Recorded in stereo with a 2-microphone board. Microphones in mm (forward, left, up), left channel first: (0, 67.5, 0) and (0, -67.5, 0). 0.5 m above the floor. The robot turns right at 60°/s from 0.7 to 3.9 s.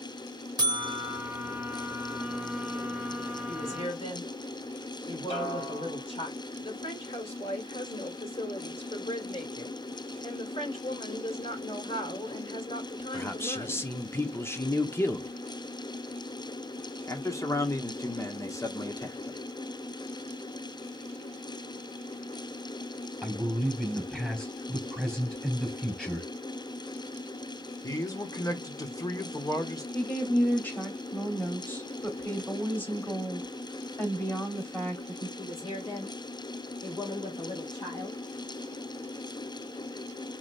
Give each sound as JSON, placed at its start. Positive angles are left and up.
{"t": 0.6, "sound": "a buzzer", "side_deg": -30, "distance_m": 0.8}
{"t": 3.5, "sound": "a woman speaking", "side_deg": 65, "distance_m": 3.0}
{"t": 5.3, "sound": "a snare drum", "side_deg": 50, "distance_m": 3.0}
{"t": 6.6, "sound": "a woman speaking", "side_deg": 45, "distance_m": 1.9}
{"t": 13.1, "sound": "a man speaking", "side_deg": 20, "distance_m": 0.7}
{"t": 17.1, "sound": "a man speaking", "side_deg": 25, "distance_m": 1.0}
{"t": 23.2, "sound": "a man speaking", "side_deg": 5, "distance_m": 3.0}
{"t": 27.8, "sound": "a man speaking", "side_deg": 25, "distance_m": 1.1}
{"t": 29.9, "sound": "a woman speaking", "side_deg": 15, "distance_m": 2.0}
{"t": 35.4, "sound": "a woman speaking", "side_deg": 45, "distance_m": 1.8}